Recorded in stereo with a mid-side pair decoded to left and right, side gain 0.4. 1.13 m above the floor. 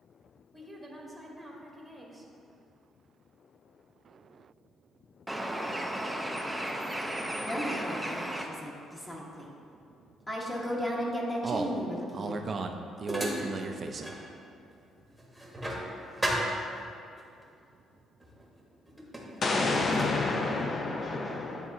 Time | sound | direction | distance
0.5 | a woman speaking | 5° right | 1.2 m
5.3 | a bird | 5° right | 0.6 m
7.5 | a woman speaking | 20° left | 1.3 m
11.4 | a man speaking | 45° right | 0.5 m
13.1 | dishes clattering | 10° right | 1.2 m
19.4 | an explosion | 45° left | 0.6 m